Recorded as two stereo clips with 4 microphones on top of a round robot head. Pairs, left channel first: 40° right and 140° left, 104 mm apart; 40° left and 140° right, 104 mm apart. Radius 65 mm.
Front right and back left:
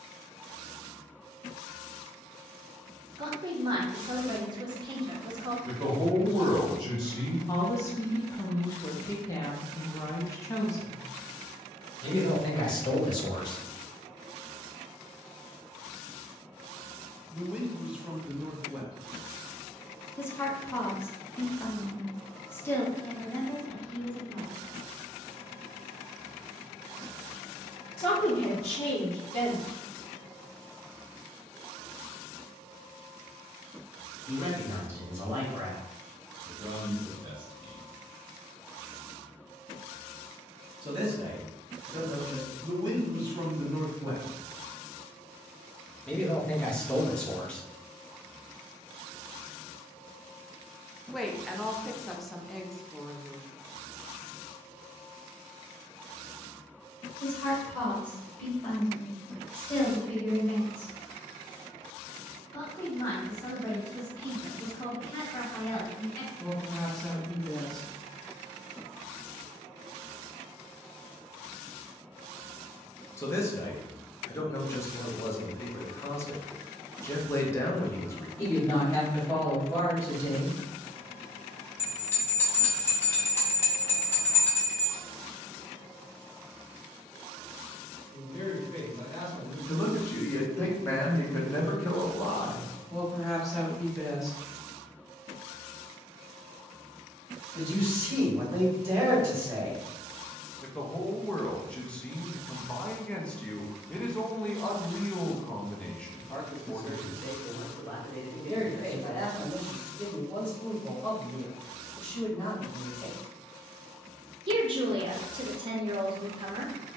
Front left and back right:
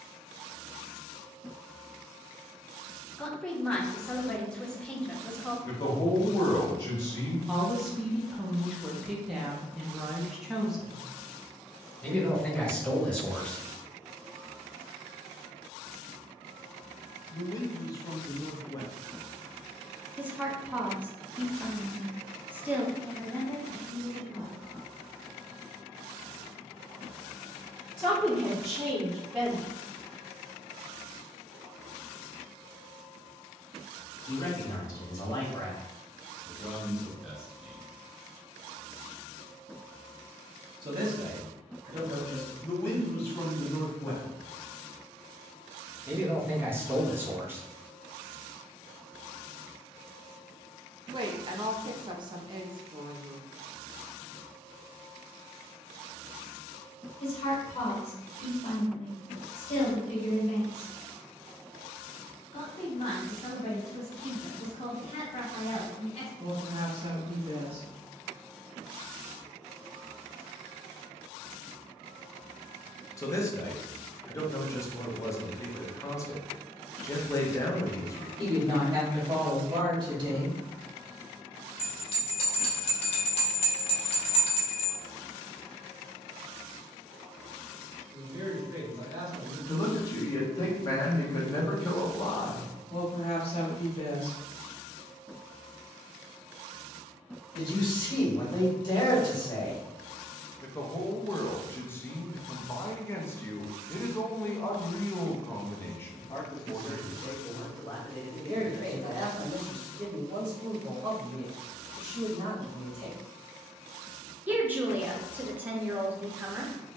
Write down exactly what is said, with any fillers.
Gottfried March, the celebrated Swiss painter, was called If the whole world should see. All the speedy ponies were picked out and riders chosen. Maybe they'll think I stole this horse. The wind was from the northwest. His heart paused, deep under him. Still, he remembered that he was in love. Something had changed then. He recognized it as a life raft. The drums of destiny. So this way, I don't know just... The wind was from the northwest. Maybe they'll think I stole this horse. Wait, and I'll fix up some eggs for you. His heart paused, deep under him. Still the figure advanced. Gottfried March, the celebrated Swiss painter, was called Count Raphael in the Expo. Well, perhaps that would be best. So this night, I don't know just what it was in the paper that caused it. Jeff laid down when he was reading. He did not have to follow bars today. You're very big, like that's what to look at you, you'd think, man, you could never kill a fly. Well, perhaps that would be best. Did you see what they dared to say? If the whole world should seem to combine against you, it is only a real combination. Marcus orders to take the once dilapidated very great. I asked my mistress to give me one spoonful of the meal, but she would not let me take. Here, Julia, to the ten-year-old newcomer.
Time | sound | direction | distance
3.2 | a woman speaking | 120° left | 0.7 m
5.7 | a man speaking | 85° left | 1.2 m
7.5 | a woman speaking | 60° right | 0.6 m
12.0 | a man speaking | 35° right | 1.0 m
17.3 | a man speaking | 65° left | 0.7 m
20.2 | a woman speaking | 85° right | 0.6 m
23.0 | a woman speaking | 10° left | 0.9 m
28.0 | a woman speaking | 75° right | 0.8 m
34.3 | a man speaking | 85° left | 1.6 m
36.5 | a man speaking | 135° left | 1.0 m
40.8 | a man speaking | 170° right | 1.3 m
42.6 | a man speaking | 100° left | 1.2 m
46.1 | a man speaking | 110° right | 0.7 m
51.1 | a woman speaking | 130° right | 0.6 m
57.2 | a woman speaking | 30° left | 1.4 m
62.5 | a woman speaking | 15° left | 1.5 m
66.4 | a woman speaking | 125° right | 1.7 m
73.2 | a man speaking | 5° left | 0.6 m
78.4 | a woman speaking | 100° right | 1.5 m
81.8 | a bell | 30° left | 0.8 m
88.1 | a man speaking | 100° right | 1.6 m
89.7 | a man speaking | 15° left | 0.7 m
92.9 | a woman speaking | 55° left | 1.1 m
97.5 | a man speaking | 80° left | 1.3 m
100.6 | a man speaking | 25° left | 0.6 m
106.1 | a man speaking | 25° left | 0.9 m
108.3 | a man speaking | 105° right | 1.8 m
114.5 | a woman speaking | 150° left | 0.7 m